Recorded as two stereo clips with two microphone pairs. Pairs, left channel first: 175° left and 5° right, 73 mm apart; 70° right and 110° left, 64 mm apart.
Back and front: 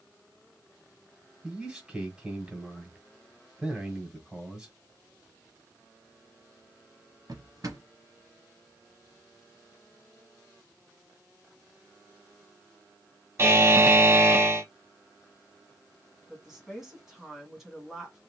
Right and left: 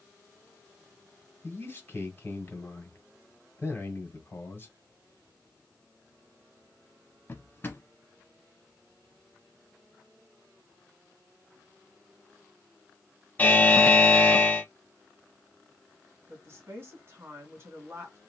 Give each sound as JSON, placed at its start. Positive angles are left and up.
{"t": 1.4, "sound": "a man speaking", "azimuth_deg": -65, "distance_m": 1.8}
{"t": 7.3, "sound": "a drawer", "azimuth_deg": -20, "distance_m": 1.0}
{"t": 13.4, "sound": "a buzzer", "azimuth_deg": -25, "distance_m": 0.7}
{"t": 16.3, "sound": "a woman speaking", "azimuth_deg": 80, "distance_m": 1.8}